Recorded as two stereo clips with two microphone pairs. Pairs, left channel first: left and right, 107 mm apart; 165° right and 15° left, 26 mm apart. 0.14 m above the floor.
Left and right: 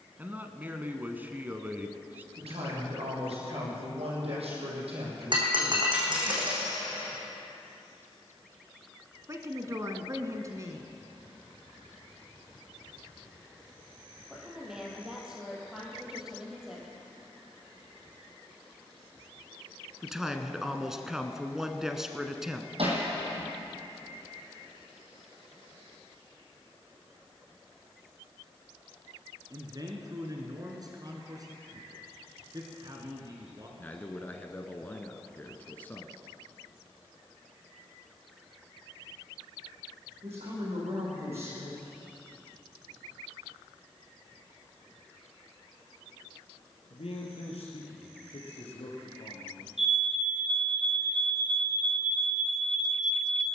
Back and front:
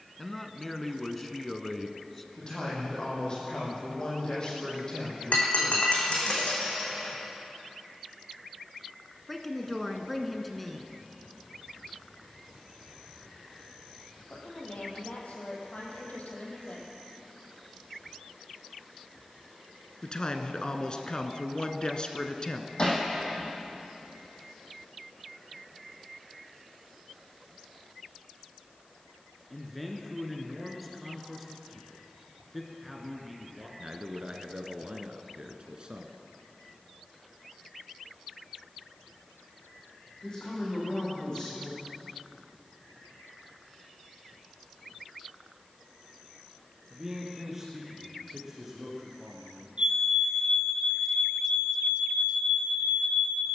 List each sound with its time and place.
0.2 s a man speaking: 110° right, 1.1 m
2.4 s a man speaking: 105° right, 6 m
5.3 s breaking glass: 130° right, 4.5 m
9.3 s a woman speaking: 80° right, 1.3 m
14.3 s a woman speaking: 175° right, 4 m
20.0 s a man speaking: 175° right, 1.2 m
22.8 s hammering: 110° right, 5.5 m
29.5 s a man speaking: 70° right, 1.7 m
33.8 s a man speaking: 25° left, 1.3 m
40.2 s a woman speaking: 105° right, 7.5 m
46.9 s a man speaking: 90° left, 3 m
49.8 s a fire alarm: 5° right, 4 m